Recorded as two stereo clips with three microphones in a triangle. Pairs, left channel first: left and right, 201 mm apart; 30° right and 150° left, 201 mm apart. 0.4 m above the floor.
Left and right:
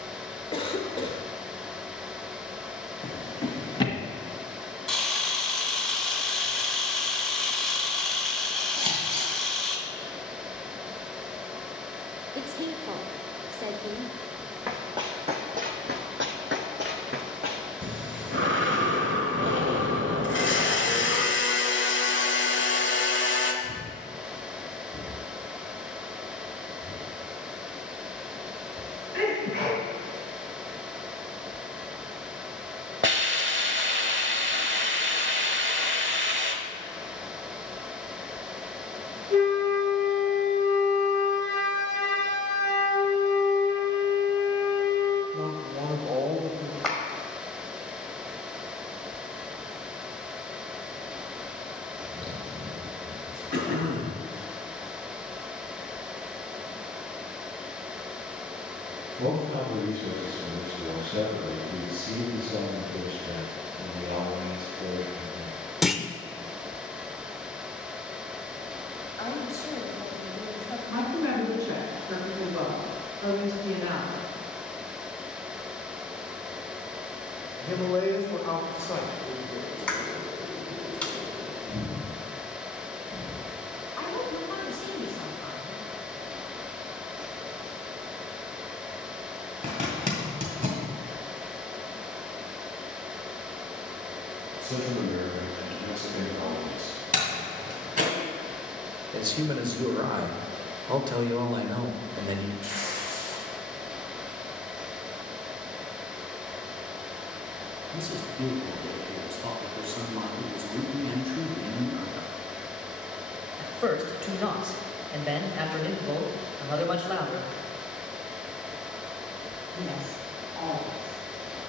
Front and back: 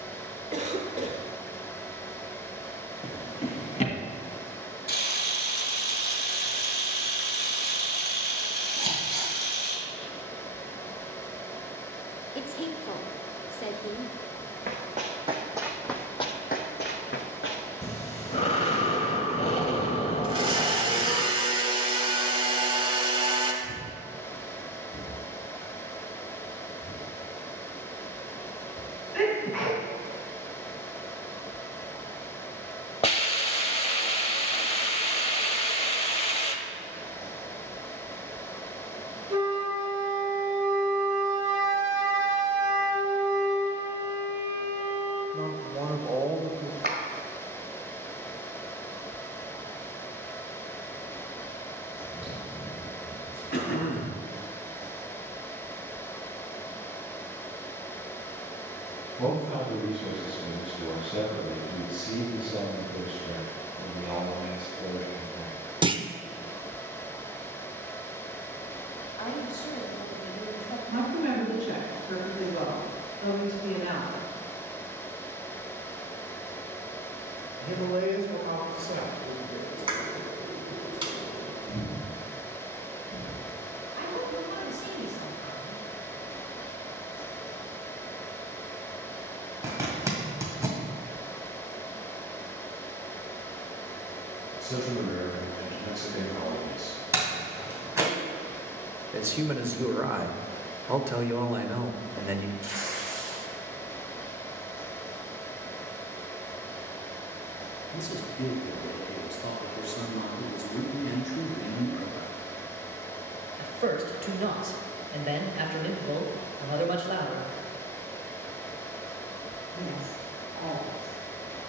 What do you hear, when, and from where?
0.5 s a cough: 135° left, 1.2 m
3.0 s a drawer: 25° left, 1.6 m
4.9 s a camera shutter: straight ahead, 2.0 m
8.8 s scissors: 150° right, 2.5 m
12.3 s a woman speaking: 45° right, 0.8 m
14.7 s running footsteps: 165° right, 1.9 m; by 17.6 s 45° right, 2 m
17.8 s breathing: 90° right, 1.0 m
20.2 s a blender: 90° left, 1.0 m
23.6 s breathing: 145° left, 1.3 m
29.1 s a sneeze: 120° right, 4 m
33.0 s a hiss: 90° right, 0.9 m
39.3 s a flute: 140° right, 4 m
45.3 s a man speaking: 140° right, 1.5 m
46.8 s a clap: straight behind, 1.8 m
52.0 s chewing: 130° right, 4.5 m
53.5 s throat clearing: 60° right, 2.5 m
59.2 s a man speaking: 125° right, 4.5 m
65.8 s a clunk: 175° right, 0.5 m
69.2 s a woman speaking: 15° left, 2 m
70.9 s a woman speaking: 165° right, 4.5 m
77.6 s a man speaking: 160° left, 1.8 m
79.8 s a pop: 165° left, 1.4 m
81.7 s breathing: 155° right, 3 m
84.0 s a woman speaking: 175° left, 3 m
89.6 s a zipper: 135° right, 2 m
94.6 s a man speaking: 140° right, 2.5 m
97.1 s a door slam: 135° right, 2.5 m
99.1 s a man speaking: 140° right, 1.0 m
102.6 s tearing paper: 130° right, 3.5 m
107.9 s a man speaking: 30° right, 2.5 m
113.6 s a man speaking: 175° right, 1.6 m
119.7 s a woman speaking: 165° right, 3.5 m